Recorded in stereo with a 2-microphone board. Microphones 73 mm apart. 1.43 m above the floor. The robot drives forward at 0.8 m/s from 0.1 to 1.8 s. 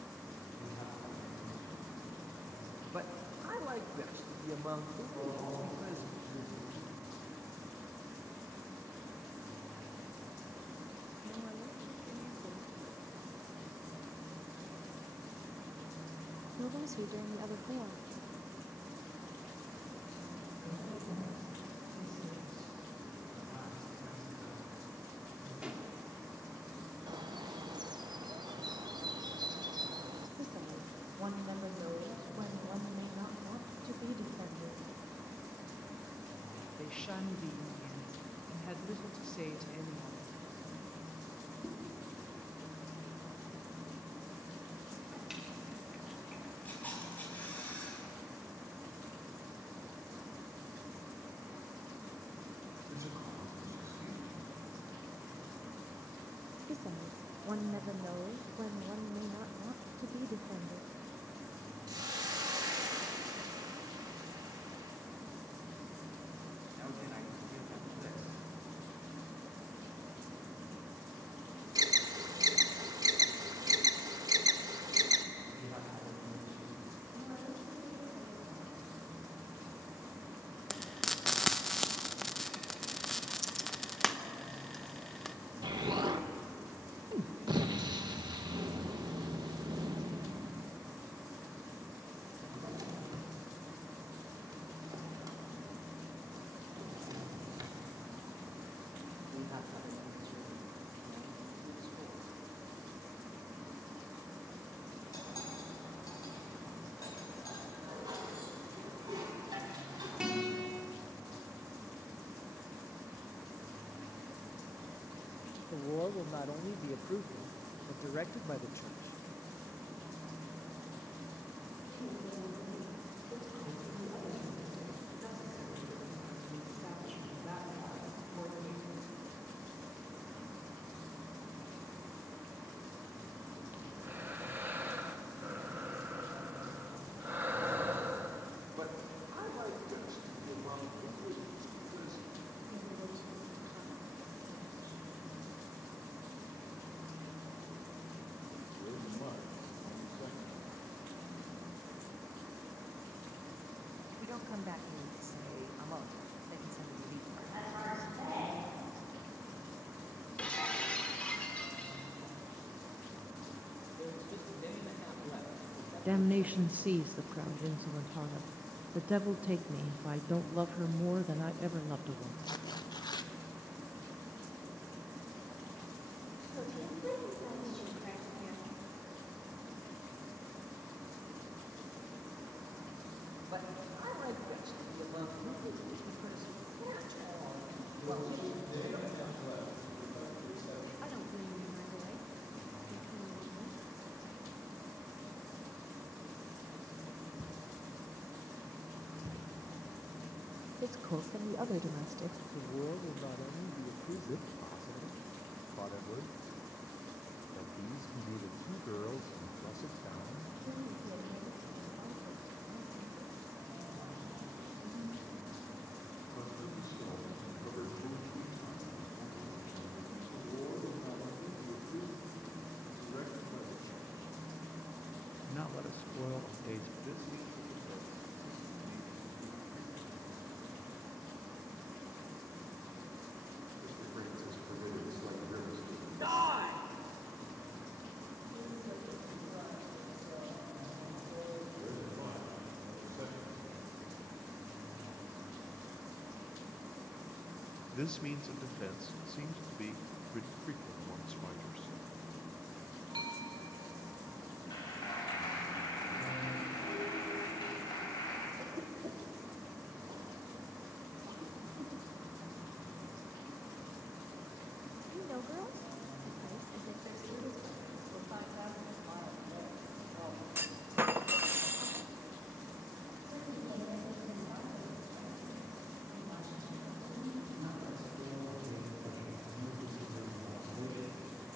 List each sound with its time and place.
0.5 s a man speaking: 80° left, 7 m; by 2.8 s 90° left, 7 m
2.9 s a man speaking: 30° right (ahead or behind), 1.2 m
5.0 s a man speaking: 15° left (ahead or behind), 7.5 m
11.2 s a woman speaking: 10° right (ahead or behind), 1.3 m
16.6 s a woman speaking: 45° right (ahead or behind), 0.7 m
20.6 s a man speaking: 10° left (ahead or behind), 8.5 m
25.6 s a pop: 15° right (ahead or behind), 2.5 m
27.1 s a bird: 75° right (ahead or behind), 0.7 m
30.4 s a woman speaking: 80° right, 2 m
36.8 s a woman speaking: 10° left (ahead or behind), 1.0 m
41.6 s chewing: 5° right (ahead or behind), 3.5 m
46.6 s a camera shutter: 25° left (ahead or behind), 6 m
52.9 s a man speaking: 45° right (ahead or behind), 4 m
56.7 s a woman speaking: 45° right (ahead or behind), 0.5 m
61.9 s a hiss: 60° right (ahead or behind), 2.5 m
66.8 s a man speaking: 20° right (ahead or behind), 3.5 m
71.8 s an alarm: 60° right (ahead or behind), 1.0 m
75.5 s a man speaking: 30° right (ahead or behind), 5.5 m
77.1 s a woman speaking: 35° right (ahead or behind), 7 m
80.7 s frying: 5° left (ahead or behind), 0.9 m
85.6 s an explosion: 75° right (ahead or behind), 1.2 m
92.4 s a drawer: 60° right (ahead or behind), 2.5 m
99.3 s a man speaking: 70° right (ahead or behind), 2.5 m
105.1 s cutlery clinking: 60° left (ahead or behind), 6 m
107.8 s dishes clattering: 70° right (ahead or behind), 7 m
110.2 s a guitar: 15° right (ahead or behind), 5 m
115.7 s a man speaking: 40° left (ahead or behind), 0.5 m
121.8 s a woman speaking: 50° left (ahead or behind), 6 m
123.3 s a woman speaking: 5° right (ahead or behind), 5.5 m
133.7 s breathing: 30° right (ahead or behind), 1.2 m
138.8 s a man speaking: 65° right (ahead or behind), 3 m
142.7 s a woman speaking: 55° right (ahead or behind), 2 m
148.8 s a man speaking: 90° left, 1.6 m
154.1 s a woman speaking: 35° right (ahead or behind), 1.2 m
157.3 s a woman speaking: 40° right (ahead or behind), 8 m
160.4 s breaking glass: 15° left (ahead or behind), 2.5 m
164.0 s a man speaking: 25° left (ahead or behind), 1.9 m
166.1 s a woman speaking: 20° right (ahead or behind), 0.5 m
172.4 s tearing paper: 70° left (ahead or behind), 0.7 m
176.5 s a woman speaking: 10° left (ahead or behind), 5 m
183.5 s a man speaking: 85° right, 2.5 m
188.0 s a man speaking: 60° left (ahead or behind), 7 m
191.0 s a woman speaking: 15° left (ahead or behind), 2 m
197.4 s a thud: 55° right (ahead or behind), 2.5 m
200.8 s a woman speaking: 50° right (ahead or behind), 0.7 m
202.5 s a man speaking: 75° left (ahead or behind), 0.5 m
204.1 s a man speaking: 45° left (ahead or behind), 0.7 m
210.6 s a woman speaking: 70° right (ahead or behind), 1.8 m
216.2 s a man speaking: 55° left (ahead or behind), 4.5 m
220.3 s a man speaking: 55° left (ahead or behind), 3.5 m
225.5 s a man speaking: 25° left (ahead or behind), 0.8 m
227.0 s a man speaking: 40° right (ahead or behind), 1.7 m
233.8 s a man speaking: 80° right, 4 m
236.2 s a shout: 55° right (ahead or behind), 1.7 m
238.5 s a woman speaking: 60° right (ahead or behind), 8 m
241.8 s a man speaking: 50° right (ahead or behind), 6 m
247.9 s a man speaking: 15° left (ahead or behind), 0.7 m
253.1 s a bell: 80° right, 2.5 m
254.7 s a clap: 85° left, 8 m
258.6 s a cough: 70° right (ahead or behind), 2.5 m
265.1 s a woman speaking: 30° right (ahead or behind), 1.1 m
267.1 s a woman speaking: 55° right (ahead or behind), 3.5 m
270.6 s a clunk: 30° right (ahead or behind), 0.6 m
273.2 s a woman speaking: 60° right (ahead or behind), 8 m
277.5 s a man speaking: 70° right (ahead or behind), 4.5 m